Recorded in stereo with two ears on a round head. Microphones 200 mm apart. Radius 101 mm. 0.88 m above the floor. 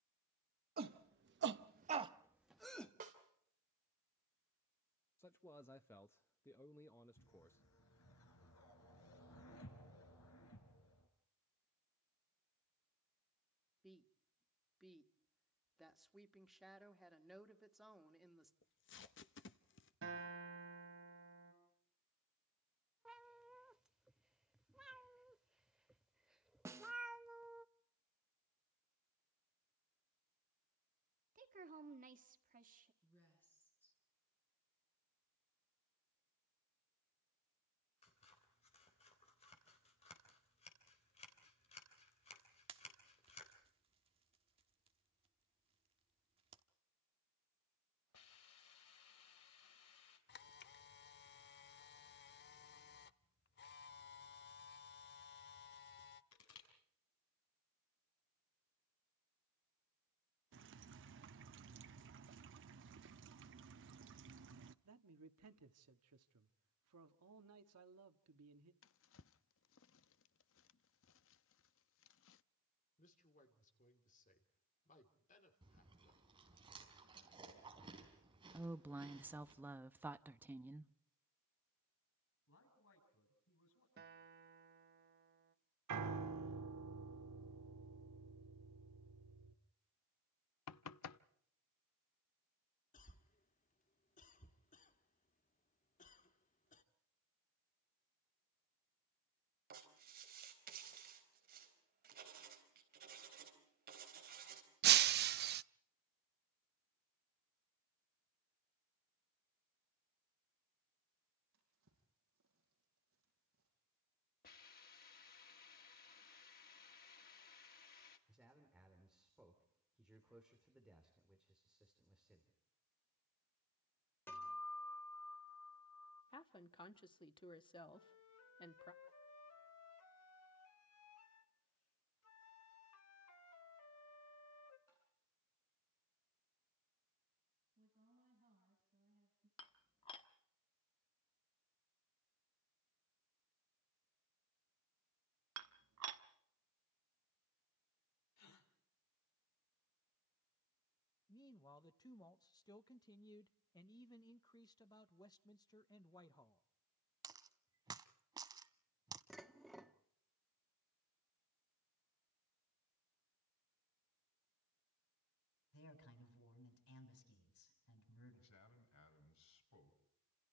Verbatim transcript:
Such was, I felt, the only honest course. Beat, beat. That sweeping shadow had a note of its own in the... Take her home, nice, precious. Rest. That me repenteth, said Tristram, for of all knights I love to be in his... Mister White was going to say, my benefactor. Oh, blind self-love, thought D'Artagnan. Like Whitefoot, he was what? As Adam Adams spoke, he drew closer to the desk at which his assistant was sitting. Half unconsciously to herself, and pr- With all my heart, but I have... Meanwhile, the tumults still continued and even increased about Westminster and Whitehall. Their kind of war meant ambuscades and murder. As Adam Adams spoke,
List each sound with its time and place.
0.8 s a shout: 45° right (ahead or behind), 1.5 m; by 2.9 s 5° left (ahead or behind), 1.8 m
3.0 s a snare drum: 35° right (ahead or behind), 3 m
5.2 s a man speaking: 10° left (ahead or behind), 0.5 m
7.2 s a whoosh: 70° left (ahead or behind), 3 m
13.8 s a woman speaking: centre (ahead or behind), 1.7 m
18.6 s tape being pulled: 55° left (ahead or behind), 0.9 m
20.0 s a guitar: 60° right (ahead or behind), 7.5 m
23.1 s a cat meowing: 5° right (ahead or behind), 0.6 m
26.6 s a snare drum: 10° right (ahead or behind), 0.7 m
31.4 s a woman speaking: 35° right (ahead or behind), 1.7 m
33.0 s a woman speaking: 10° left (ahead or behind), 10 m
38.0 s scissors: 30° left (ahead or behind), 3.5 m
42.7 s a pop: 25° right (ahead or behind), 1.3 m
48.1 s a hiss: 75° left (ahead or behind), 3 m
50.3 s a camera shutter: 45° left (ahead or behind), 0.7 m
56.3 s crushing: 65° left (ahead or behind), 5.5 m
60.5 s dripping: 55° right (ahead or behind), 0.8 m
64.8 s a man speaking: 75° right (ahead or behind), 1.6 m
68.8 s a drawer: 55° left (ahead or behind), 0.6 m
73.0 s a man speaking: 35° left (ahead or behind), 3 m
75.6 s chewing: 20° right (ahead or behind), 4 m
78.5 s a woman speaking: 10° right (ahead or behind), 0.7 m
82.5 s a man speaking: 65° left (ahead or behind), 7.5 m
84.0 s a guitar: 45° right (ahead or behind), 1.1 m
85.9 s a piano: 80° right, 1.6 m
90.7 s knocking: 85° left, 0.8 m
92.9 s a cough: 35° left (ahead or behind), 2 m
99.7 s writing: 40° right (ahead or behind), 4.5 m
104.8 s breaking glass: 45° right (ahead or behind), 0.6 m
111.5 s a drawer: 60° right (ahead or behind), 9 m
114.4 s a hiss: 40° left (ahead or behind), 2 m
118.3 s a man speaking: 5° right (ahead or behind), 3 m
124.3 s a guitar: 10° left (ahead or behind), 4.5 m
126.3 s a woman speaking: 20° left (ahead or behind), 1.1 m
127.9 s a flute: 70° left (ahead or behind), 1.8 m
134.9 s tapping: 15° left (ahead or behind), 8 m
137.8 s a woman speaking: 35° right (ahead or behind), 6 m
139.6 s dishes clattering: 25° left (ahead or behind), 1.1 m
145.6 s dishes clattering: 70° right (ahead or behind), 1.4 m
148.4 s a gasp: 80° left, 2.5 m
151.3 s a man speaking: 15° left (ahead or behind), 1.0 m
157.2 s a dropped coin: 15° right (ahead or behind), 0.8 m
159.3 s dishes clattering: centre (ahead or behind), 1.1 m
165.7 s a man speaking: 70° left (ahead or behind), 6.5 m
168.4 s a man speaking: 80° left, 5 m